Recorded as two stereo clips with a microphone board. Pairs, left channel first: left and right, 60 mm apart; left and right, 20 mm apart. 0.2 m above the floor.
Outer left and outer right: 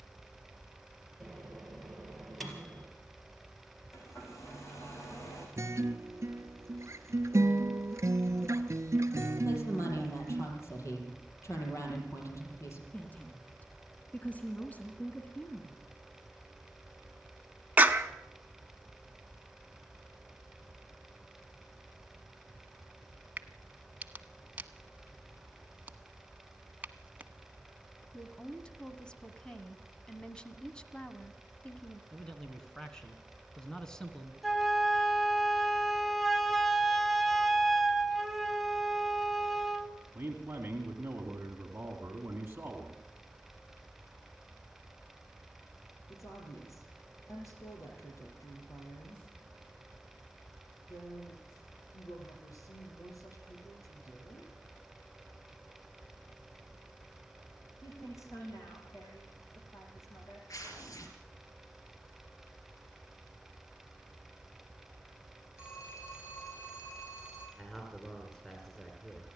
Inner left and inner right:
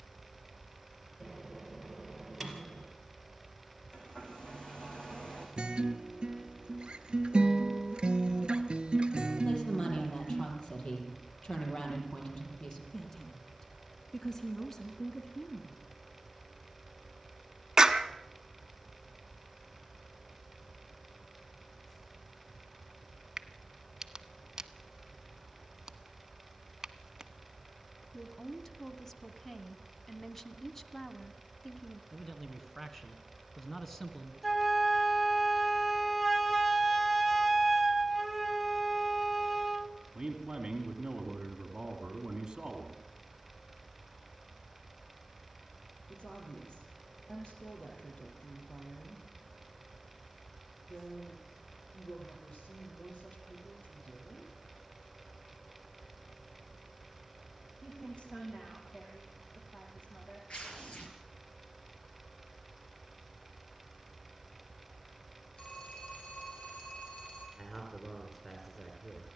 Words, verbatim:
Place the money in that trunk, said he, turning round and pointing to the piece of... He'll take it, because he knows I think of him. We're going to hold this bouquet and mention each flower, thinking of... Evidently refraction was not as simple... Wayne Fleming would know a loaded revolver when he saw one. It's obvious. Unstill that figure from the firearms. Then you will have received no such paper today? He thinks so now, Harry, replied his mother. I hopped along as fast as I could.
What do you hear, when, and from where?
1.2 s a microwave: centre (ahead or behind), 3.5 m
3.9 s a hair dryer: 55° left (ahead or behind), 7.5 m
5.6 s a guitar: 55° right (ahead or behind), 1.1 m
9.4 s a woman speaking: 55° left (ahead or behind), 5.5 m
12.9 s a woman speaking: 25° left (ahead or behind), 2.5 m
17.8 s a clap: 25° right (ahead or behind), 1.3 m
23.4 s a crack: 25° right (ahead or behind), 0.9 m
28.1 s a woman speaking: 15° left (ahead or behind), 1.3 m
32.1 s a man speaking: 10° left (ahead or behind), 2 m
34.4 s a flute: centre (ahead or behind), 1.0 m
40.1 s a man speaking: 30° right (ahead or behind), 1.7 m
46.1 s a woman speaking: 55° left (ahead or behind), 4.5 m
50.9 s a woman speaking: 65° left (ahead or behind), 5.5 m
57.8 s a woman speaking: 60° left (ahead or behind), 8.5 m
60.5 s tearing paper: 65° left (ahead or behind), 4.5 m
65.6 s a phone ringing: 60° left (ahead or behind), 6 m
67.6 s a man speaking: 10° left (ahead or behind), 2.5 m